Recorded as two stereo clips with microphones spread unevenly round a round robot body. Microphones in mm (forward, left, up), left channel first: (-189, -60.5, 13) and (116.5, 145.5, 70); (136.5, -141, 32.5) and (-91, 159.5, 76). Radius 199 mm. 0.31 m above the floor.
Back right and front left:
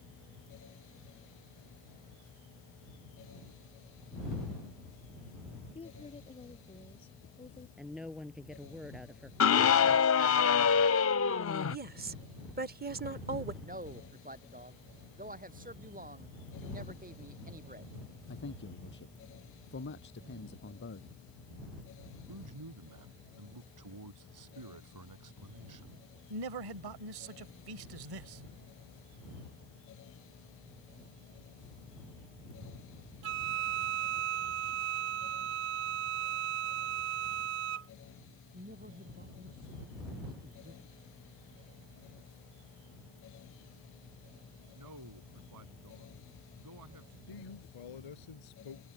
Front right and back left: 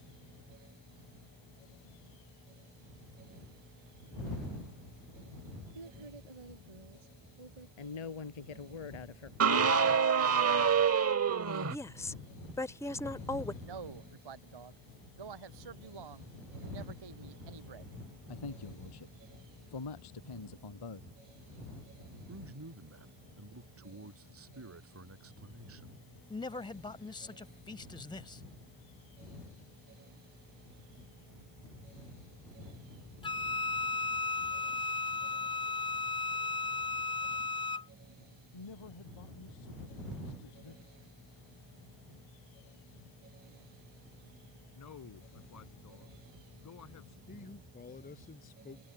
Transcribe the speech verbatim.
You have heard it of old girls. Over... And no one can get a word out of her. Yes, but he has not always... No, replied the dog. Though I have served you long, you never gave me any bread. I thank your lordship, for much depends upon both. Scrooge knew the man and looked towards the spirit for an explanation. Never had botanists such a feast as this. Never had botanists such a feast as this. No, replied the dog. Though I have... He who followed us and spoke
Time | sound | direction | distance
5.8 | a woman speaking | 140° left | ?
7.8 | a woman speaking | 55° right | ?
9.4 | a scream | 175° left | ?
11.7 | a woman speaking | 5° right | ?
13.6 | a man speaking | 100° left | ?
18.3 | a man speaking | 85° right | ?
22.3 | a man speaking | 70° left | ?
26.3 | a man speaking | 20° left | ?
33.2 | a flute | 25° left | ?
38.5 | a man speaking | 35° right | ?
44.8 | a man speaking | 10° right | ?
47.3 | a man speaking | 120° right | ?